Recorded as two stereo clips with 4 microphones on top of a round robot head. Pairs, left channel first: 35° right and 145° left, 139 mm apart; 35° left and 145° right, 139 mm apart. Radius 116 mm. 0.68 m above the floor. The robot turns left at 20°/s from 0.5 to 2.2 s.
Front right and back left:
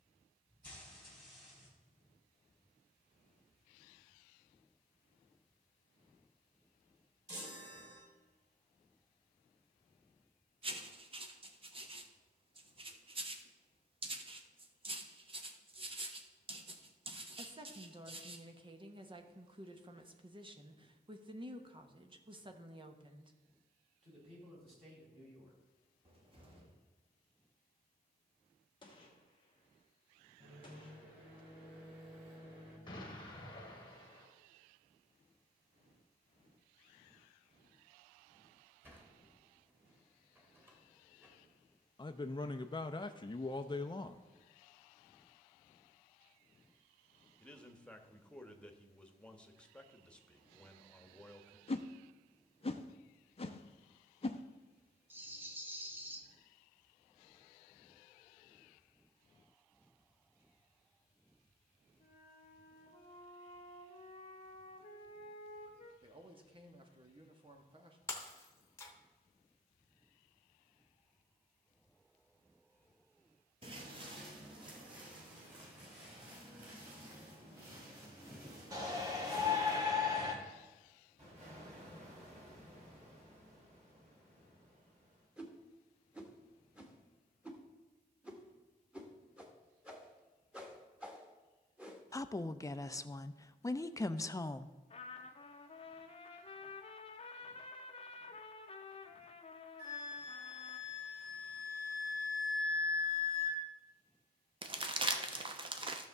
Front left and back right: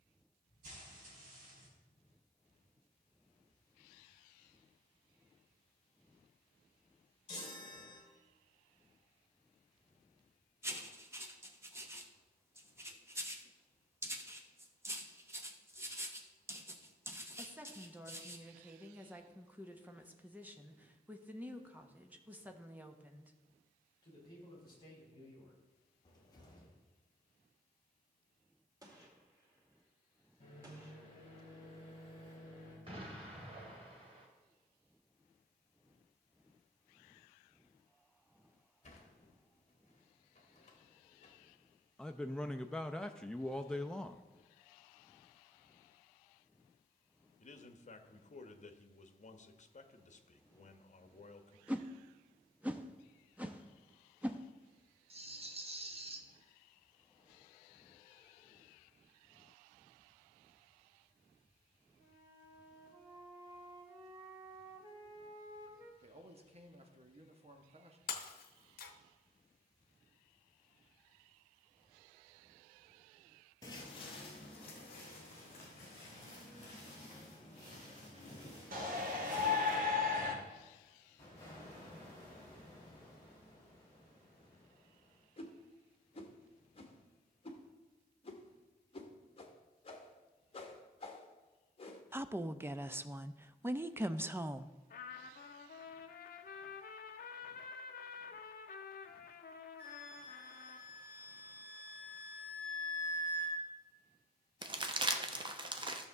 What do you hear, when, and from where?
0.6 s frying: 115° right, 3.5 m; by 1.7 s 135° right, 3.5 m
7.3 s a chime: 80° left, 4 m
10.6 s writing: 155° left, 1.2 m
17.4 s a woman speaking: 145° left, 1.2 m
24.0 s a man speaking: 95° left, 4 m
26.1 s a cupboard door: 95° left, 1.8 m
28.8 s a gunshot: 85° right, 2.0 m
30.4 s a microwave: 90° left, 5.5 m
32.9 s an explosion: 95° right, 2 m
38.8 s a sliding door: 70° left, 1.9 m
42.0 s a man speaking: 45° right, 0.5 m
47.4 s a man speaking: 45° left, 1.2 m
51.7 s a whoosh: 65° right, 0.8 m
55.1 s a rattle: 145° right, 1.3 m
62.0 s a flute: 80° right, 1.7 m
66.0 s a man speaking: 175° right, 1.5 m
68.1 s breaking glass: 35° left, 0.9 m
73.6 s footsteps: 100° left, 0.8 m; by 79.7 s 85° left, 8 m
78.7 s a shout: 150° right, 2.5 m
81.2 s an explosion: 105° left, 3.5 m
85.4 s a whoosh: 65° left, 1.5 m
92.1 s a woman speaking: 85° right, 0.5 m
94.9 s a trumpet: 15° left, 0.6 m
99.8 s a flute: 145° left, 5.5 m
104.6 s crumpling: straight behind, 1.0 m